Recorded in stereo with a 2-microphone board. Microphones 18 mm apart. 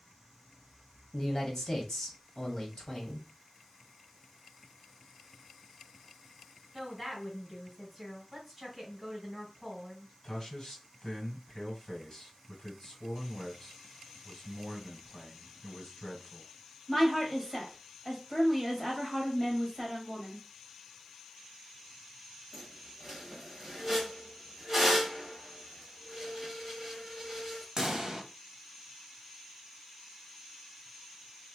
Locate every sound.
1.1 s a man speaking: 30° left (ahead or behind), 1.2 m
6.7 s a woman speaking: 10° right (ahead or behind), 1.9 m
10.2 s a man speaking: 35° left (ahead or behind), 1.9 m
16.9 s a woman speaking: 5° left (ahead or behind), 1.5 m
22.5 s a squeak: 15° right (ahead or behind), 1.0 m
27.8 s a pop: 40° right (ahead or behind), 0.8 m